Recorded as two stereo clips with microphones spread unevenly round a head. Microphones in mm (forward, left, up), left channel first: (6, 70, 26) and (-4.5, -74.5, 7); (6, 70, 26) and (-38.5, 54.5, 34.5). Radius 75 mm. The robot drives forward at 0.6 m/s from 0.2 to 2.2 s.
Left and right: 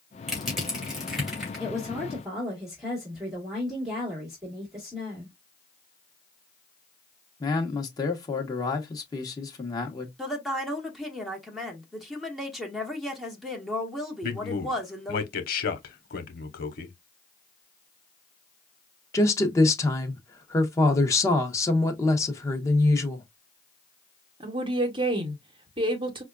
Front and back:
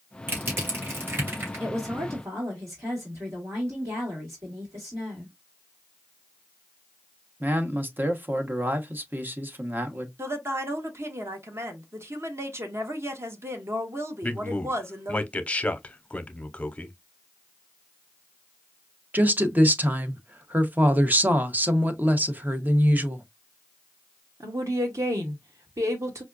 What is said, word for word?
It was hard to follow his cousin through the winding galleries beneath the snow. Man must therefore derive his species from that which... So that thine own opinion I commend, that human nature never yet has been, nor will be, Big what Moon it was in the... might get shot, grunted Mukoki. Just at this time, her father saw somewhat less of her than usual. And would he again be able to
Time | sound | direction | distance
0.3 | crushing | 175° left | 2 m
1.6 | a woman speaking | 175° left | 1.3 m
7.4 | a man speaking | 150° left | 1.0 m
10.2 | a woman speaking | straight behind | 1.0 m
14.2 | a man speaking | 75° left | 0.9 m
19.1 | a woman speaking | 155° left | 0.7 m
24.4 | a woman speaking | 150° right | 1.0 m